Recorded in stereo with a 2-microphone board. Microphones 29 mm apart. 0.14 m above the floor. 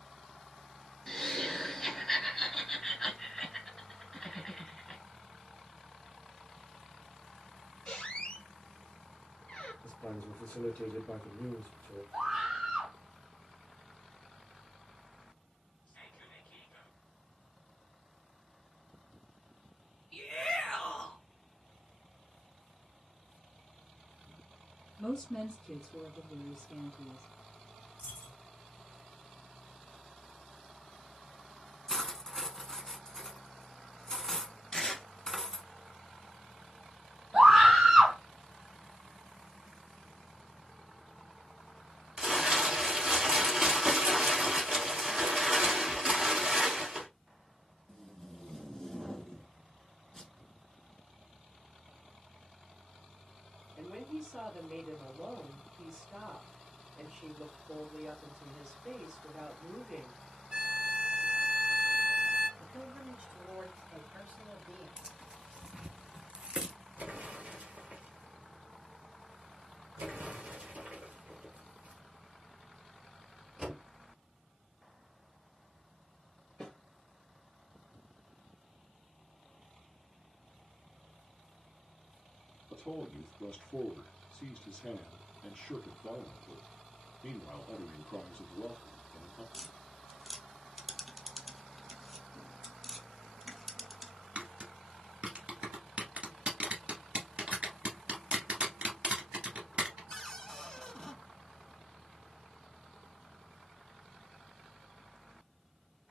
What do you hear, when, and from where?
1.1 s laughter: 10° left (ahead or behind), 1.4 m
7.8 s a squeak: 45° left (ahead or behind), 1.0 m
9.8 s a man speaking: 55° left (ahead or behind), 1.9 m
12.1 s a scream: 10° right (ahead or behind), 1.8 m
15.9 s whispering: 55° left (ahead or behind), 2 m
20.1 s a shout: 15° left (ahead or behind), 1.1 m
25.0 s a woman speaking: 15° left (ahead or behind), 1.5 m
28.0 s a dropped coin: 85° left, 2 m
31.9 s cutlery clinking: 20° left (ahead or behind), 0.7 m
34.7 s tearing paper: 30° left (ahead or behind), 0.8 m
37.3 s a scream: 20° right (ahead or behind), 1.2 m
42.2 s crumpling: 25° right (ahead or behind), 2 m
47.9 s tape being pulled: 25° left (ahead or behind), 0.9 m
53.7 s a woman speaking: 20° right (ahead or behind), 2.0 m
60.5 s a violin: 25° right (ahead or behind), 1.2 m
62.6 s a woman speaking: 40° right (ahead or behind), 2.5 m
65.0 s tearing paper: 35° right (ahead or behind), 0.7 m
67.0 s an explosion: 55° right (ahead or behind), 1.3 m
73.6 s a door slam: 20° right (ahead or behind), 2.5 m
76.6 s a snare drum: 55° left (ahead or behind), 2 m
82.7 s a man speaking: 45° left (ahead or behind), 1.7 m
89.5 s tapping: centre (ahead or behind), 0.6 m
94.3 s tapping: 40° right (ahead or behind), 1.2 m
100.1 s a cupboard door: 25° left (ahead or behind), 0.7 m